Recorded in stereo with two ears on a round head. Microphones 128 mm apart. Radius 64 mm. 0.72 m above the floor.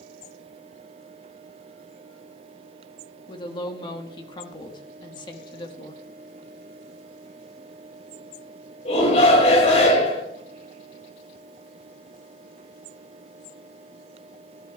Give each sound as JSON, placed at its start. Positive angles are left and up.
{"t": 3.3, "sound": "a woman speaking", "side_deg": 30, "distance_m": 1.2}
{"t": 8.8, "sound": "a shout", "side_deg": 45, "distance_m": 3.5}